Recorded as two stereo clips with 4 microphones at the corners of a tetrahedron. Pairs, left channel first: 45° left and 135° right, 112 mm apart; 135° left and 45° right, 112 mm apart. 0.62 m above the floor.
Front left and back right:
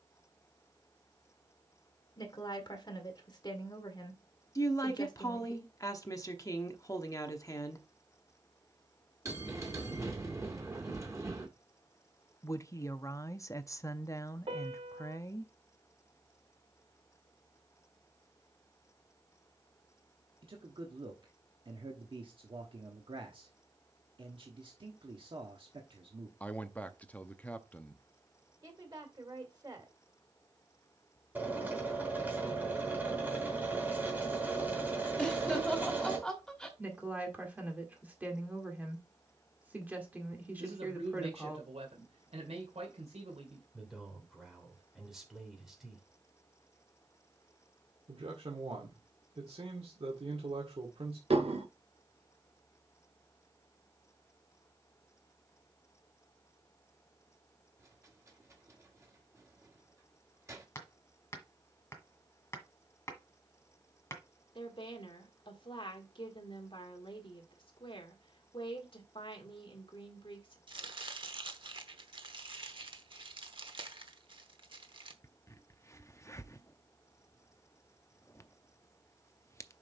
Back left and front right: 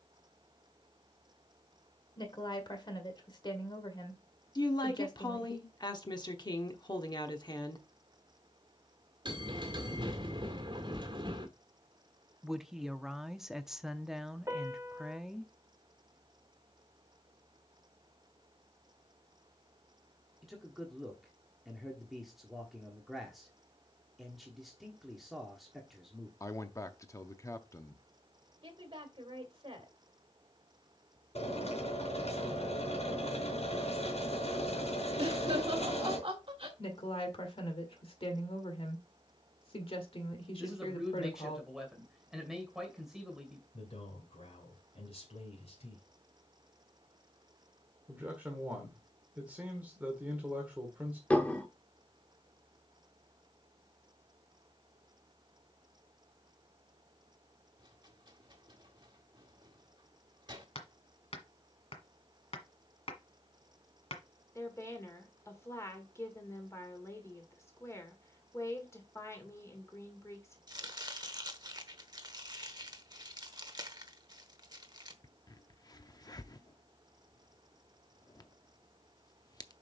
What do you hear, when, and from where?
2.2 s a woman speaking: 95° left, 1.8 m
4.5 s a woman speaking: 100° left, 1.1 m
9.2 s a bell: 80° right, 1.9 m
12.4 s a woman speaking: 35° left, 0.6 m
14.5 s a piano: 105° right, 0.7 m
20.4 s a man speaking: 135° right, 1.3 m
26.4 s a man speaking: 115° left, 0.7 m
28.6 s a woman speaking: 85° right, 2 m
31.4 s a drill: 150° left, 3.5 m
35.2 s laughter: 40° right, 1.3 m
36.8 s a woman speaking: 150° left, 1.9 m
40.6 s a man speaking: 130° right, 2 m
43.7 s a man speaking: 140° left, 2.5 m
48.1 s a man speaking: 120° right, 1.7 m
51.3 s dishes clattering: 150° right, 0.9 m
57.8 s a rattle: 80° right, 1.6 m
60.8 s hammering: 110° left, 1.7 m
64.5 s a woman speaking: 75° left, 2 m
70.7 s chopping: 95° right, 0.9 m
75.2 s a crack: 100° left, 0.5 m